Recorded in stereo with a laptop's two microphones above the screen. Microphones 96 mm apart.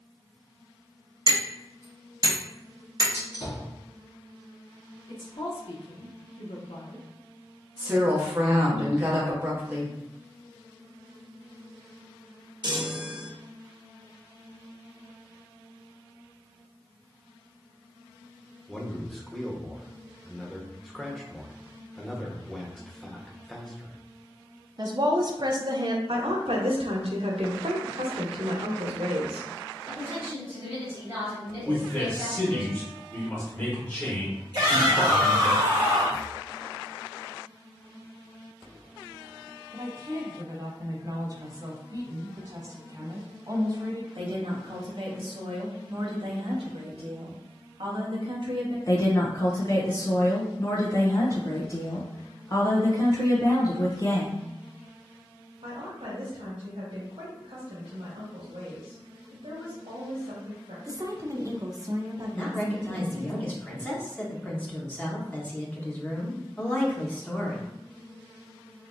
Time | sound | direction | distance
1.3 | hammering | 50° right (ahead or behind) | 1.1 m
3.1 | a gunshot | 50° left (ahead or behind) | 2.5 m
5.1 | a woman speaking | 75° left (ahead or behind) | 1.5 m
7.8 | a woman speaking | 15° right (ahead or behind) | 1.2 m
12.6 | a chime | 50° right (ahead or behind) | 0.6 m
18.7 | a man speaking | 5° left (ahead or behind) | 1.2 m
24.8 | a woman speaking | 50° right (ahead or behind) | 0.6 m
26.1 | a woman speaking | 80° right | 1.0 m
29.9 | a woman speaking | 25° right (ahead or behind) | 2 m
31.6 | a man speaking | 15° left (ahead or behind) | 1.2 m
34.5 | a shout | 50° right (ahead or behind) | 1.2 m
39.7 | a woman speaking | 35° right (ahead or behind) | 0.7 m
44.1 | a woman speaking | 60° right (ahead or behind) | 1.1 m
48.9 | a woman speaking | 35° left (ahead or behind) | 0.7 m
55.6 | a woman speaking | 80° right | 1.4 m
60.9 | a woman speaking | 35° right (ahead or behind) | 0.5 m
62.3 | a woman speaking | 15° left (ahead or behind) | 1.3 m